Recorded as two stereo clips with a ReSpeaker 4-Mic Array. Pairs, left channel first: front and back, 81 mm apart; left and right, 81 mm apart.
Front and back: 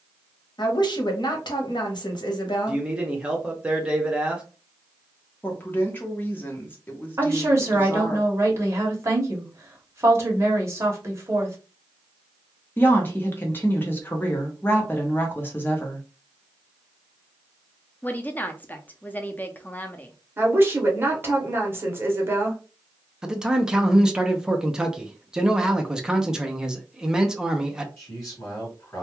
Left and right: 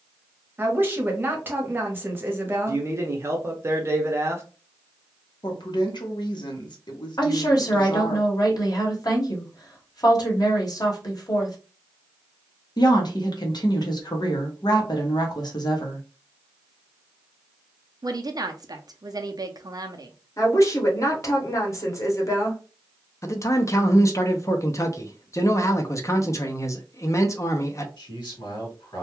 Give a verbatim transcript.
I wish you would not talk nonsense, Do Isabel. you need any help up there? David asked. For prudential reasons, it was I'm sure, deemed sir, I don't know desirable. rightly how to thank you, faltered Mary softly forth. Beyond he had continued his career, rapid and reckless as ever. What he did not expect was any big calamity. I wish you would not talk nonsense, Isabel. At the time Calhoun started for Kentucky, General Halleck was concentrating his immense army at... She smiled proudly.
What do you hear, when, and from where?
0.6 s a woman speaking: 30° right, 0.9 m
2.7 s a man speaking: 110° right, 0.7 m
5.4 s a woman speaking: 65° left, 0.8 m
7.2 s a woman speaking: 125° left, 0.8 m
12.8 s a woman speaking: 65° left, 0.8 m
18.0 s a woman speaking: 65° right, 0.5 m
20.4 s a woman speaking: 125° left, 0.9 m
23.2 s a man speaking: 100° left, 0.5 m
28.0 s a man speaking: 55° left, 1.3 m